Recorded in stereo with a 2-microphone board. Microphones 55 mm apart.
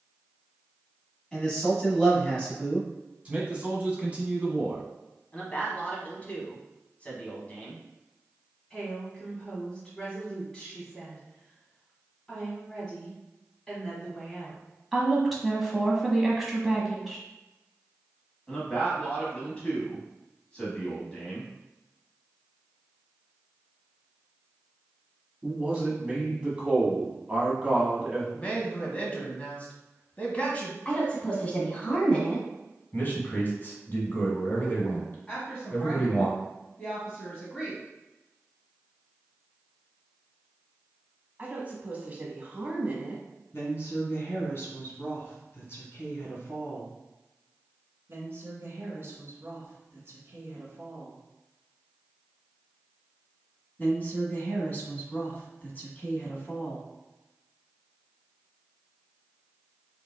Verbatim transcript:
And the Sultan loved Hassebu. To make the soldiers continue the war. And a bad lot of them too, said the old dame. Pale, composed, resolute, she said, "I am ready," and led the way out. I looked, therefore, for the extra baggage. And a bad lot of them too, said the old dame. Wasn't Maine-the-Coal, our god, a... The man who had entered announced, "They've captured..." I don't suppose there's any harm in it. Mission priests did good wherever they went. After some Everybody argument, won. The officers agreed. I don't suppose there's any harm in it. Then Sir Gaheris was wroth that Sir Kay had a fall. Then Sir Gaheris was wroth that Sir Kay had a fall. Then Sir Gaheris was wroth that Sir Kay had a fall.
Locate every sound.
1.3 s a man speaking: 15° left (ahead or behind), 1.3 m
3.2 s a man speaking: 25° right (ahead or behind), 1.3 m
5.3 s a man speaking: 30° left (ahead or behind), 1.2 m
8.7 s a woman speaking: 5° left (ahead or behind), 1.3 m
14.9 s a woman speaking: 5° right (ahead or behind), 1.0 m
18.5 s a man speaking: 20° left (ahead or behind), 1.2 m
25.4 s a man speaking: 20° right (ahead or behind), 1.6 m
28.3 s a man speaking: 25° left (ahead or behind), 1.0 m
30.9 s a woman speaking: 25° left (ahead or behind), 1.4 m
32.9 s a man speaking: 35° left (ahead or behind), 1.3 m
35.3 s a woman speaking: 20° left (ahead or behind), 1.3 m
41.4 s a woman speaking: 25° right (ahead or behind), 1.1 m
43.5 s a woman speaking: 45° left (ahead or behind), 1.9 m
48.1 s a woman speaking: 40° right (ahead or behind), 1.6 m
53.8 s a woman speaking: 30° left (ahead or behind), 1.2 m